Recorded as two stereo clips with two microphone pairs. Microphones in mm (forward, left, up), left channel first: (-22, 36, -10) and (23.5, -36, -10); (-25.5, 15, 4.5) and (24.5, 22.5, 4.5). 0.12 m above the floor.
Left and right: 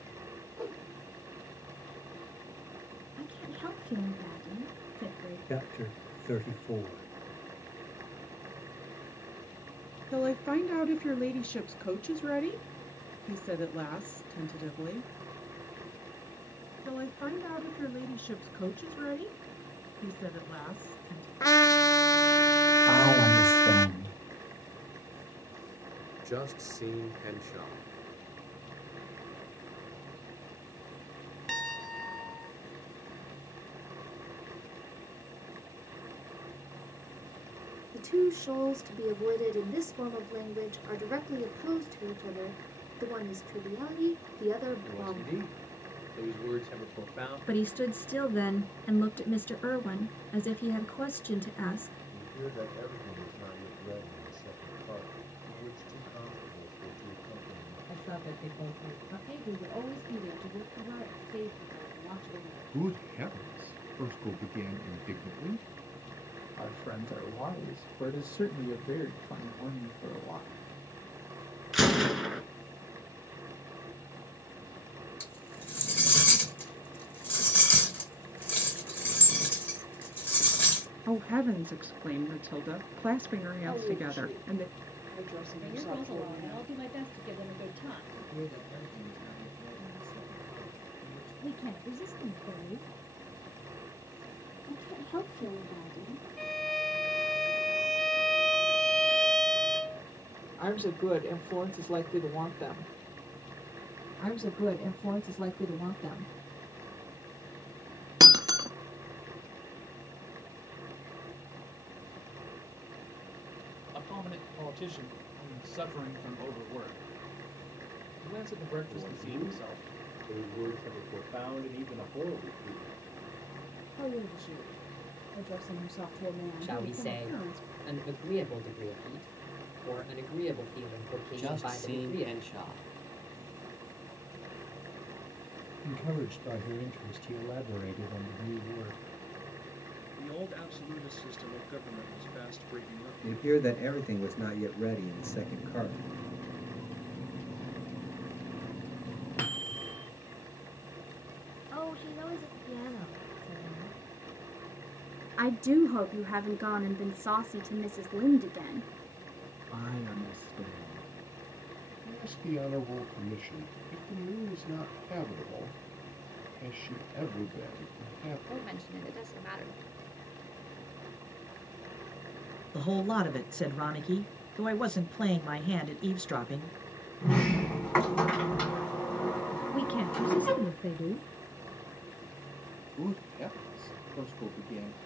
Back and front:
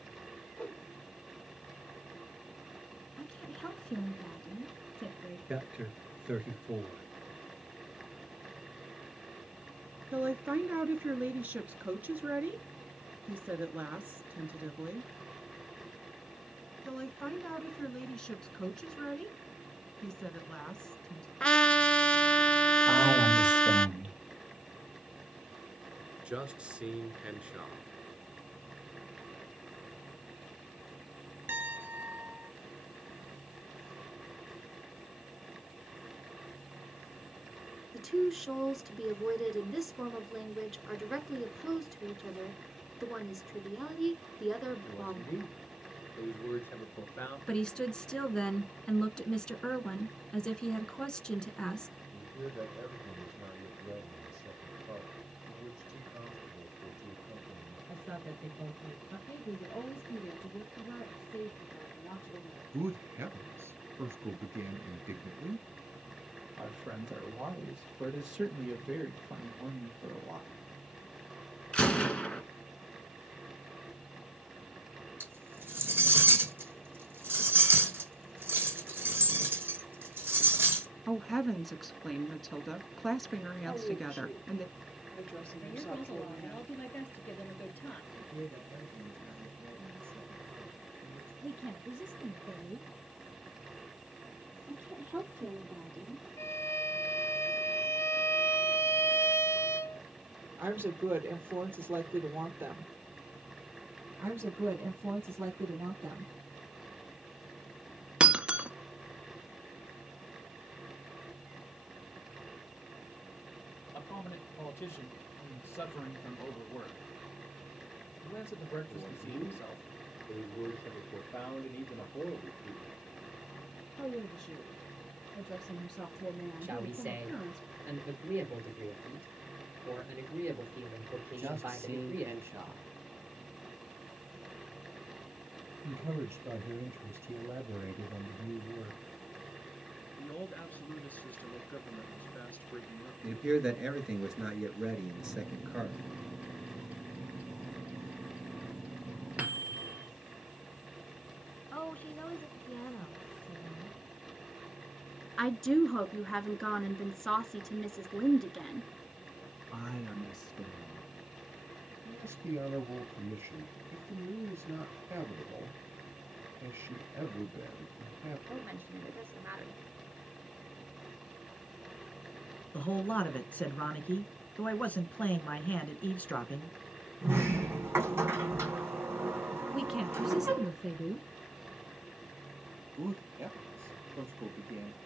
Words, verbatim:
I can't help feeling badly, said Grace. Chapter thirty-four. Shall I find out if your ladyship's coach is ready? He said at last, tentatively. Shall I find out if your ladyship's coach is ready? He said at last, tentatively. I understand. Just seen Henshaw. The two shoals to be avoided in this form of language are directly opposed to each other. The one is triviality, the other bomb. Those words have a profound... But he stood still then and looked at Mister Irwin as if he had a question to ask. We hear that everything is not yet ready in the second part. Which two constables were to accompany me? I thought that they both knew company. We would always be there to work for her and save her and watch over her. Good heavens, Erskine began indignantly. Our friends are wise, for it is certainly a very fine morning for a walk. Oh heavens, exclaimed Matilda, clasping her hands oh, together. Shoot. And the addressing now you're both alone, and I'll do my best to give them a good time. We hear that everything is not yet ready in the second part. We can't resist them if they do. I can't help feeling badly. Arms are good, and Florence is likely to want them. Arms are good, and Florence is likely to want them. A prominent politician suffering from overwork. He glanced at the breakfast and seated himself. Those words have a profound and even a horrible treatment. How old is she? Addressing himself to a man. Shall we say, an agreeable degree of heat? Or an agreeable feeling occasioned by the degree of Henshaw. Encouraged by her interest, he elaborated on the new work. The old absolutist system of government was fast breaking up. It appeared that everything was not yet ready in the second cart. Oh, she's always at the piano, said Anna. I do hope you haven't gone and been saucy to Missus Lynde again. I understand. Ask the honorable permission. If the moon is not habitable, has she ever been inhabited? Don't mention it, it doesn't matter. The whole lot of it, said Ronicky, though I wasn't playing my hand at eavesdropping. We can't resist them if they do. Good heavens, Erskine began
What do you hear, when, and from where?
0.6 s a whoosh: 115° right, 3.5 m
3.2 s a woman speaking: 115° right, 1.7 m
5.5 s a man speaking: 70° left, 1.7 m
10.1 s a woman speaking: 55° left, 1.8 m
16.9 s a woman speaking: 135° left, 1.6 m
21.4 s a trumpet: 125° left, 0.6 m
22.9 s a man speaking: 75° left, 4 m
26.2 s a man speaking: 50° right, 1.3 m
31.5 s a piano: 35° left, 1.1 m
37.9 s a woman speaking: 80° right, 1.6 m
44.8 s a man speaking: 160° right, 2.5 m
47.5 s a woman speaking: 135° left, 1.2 m
52.1 s a man speaking: 75° left, 4.5 m
57.9 s a woman speaking: 70° left, 1.8 m
59.3 s a woman speaking: 145° right, 2.5 m
62.7 s a man speaking: 10° left, 1.7 m
66.6 s a man speaking: 80° left, 4 m
71.7 s a gunshot: 140° right, 1.7 m
75.2 s cutlery clinking: 55° left, 4 m
81.1 s a woman speaking: 90° right, 1.2 m
83.7 s a woman speaking: 115° right, 2.5 m
85.6 s a woman speaking: 125° right, 2.5 m
88.1 s a man speaking: 45° left, 4 m
91.4 s a woman speaking: 75° left, 1.8 m
94.7 s a woman speaking: 60° left, 4 m
96.4 s a violin: 150° right, 0.6 m
100.6 s a woman speaking: 55° left, 2.5 m
104.2 s a woman speaking: 45° left, 4 m
108.2 s breaking glass: 55° right, 0.8 m
113.9 s a man speaking: 145° right, 3 m
118.9 s a man speaking: 120° right, 2.5 m
124.0 s a woman speaking: 95° left, 1.6 m
126.6 s a man speaking: 60° left, 3.5 m
131.4 s a man speaking: 40° left, 3 m
135.8 s a man speaking: 45° left, 3 m
140.2 s a man speaking: 170° right, 1.8 m
143.2 s a man speaking: 80° left, 2 m
145.2 s a microwave: 65° left, 1.8 m
151.7 s a woman speaking: 165° left, 1.3 m
155.4 s a woman speaking: 95° right, 1.3 m
159.7 s a man speaking: 80° right, 1.1 m
162.1 s a man speaking: 30° left, 2 m
168.5 s a woman speaking: 35° left, 1.9 m
172.7 s a man speaking: 170° right, 1.5 m
177.2 s a sliding door: 45° left, 3.5 m
179.7 s a woman speaking: 80° left, 1.1 m
182.9 s a man speaking: 45° left, 4.5 m